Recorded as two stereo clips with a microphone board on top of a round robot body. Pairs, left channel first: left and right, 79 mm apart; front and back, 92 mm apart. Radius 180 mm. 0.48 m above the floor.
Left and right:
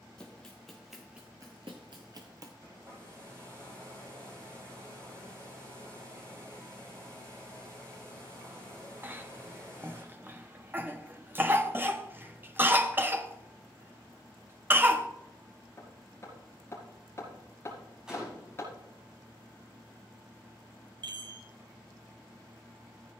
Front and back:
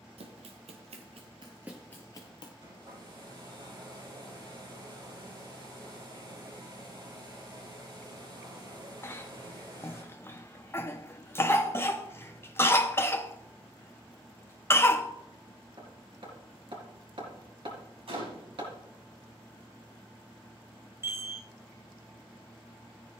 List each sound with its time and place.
0.2 s running footsteps: 170° left, 1.3 m; by 2.5 s 40° right, 0.9 m
2.6 s a hair dryer: 140° right, 5.5 m
9.0 s a cough: 45° right, 1.1 m
15.8 s hammering: 150° left, 4.5 m
18.1 s a gunshot: 170° right, 4.5 m
21.0 s a chime: 115° right, 1.6 m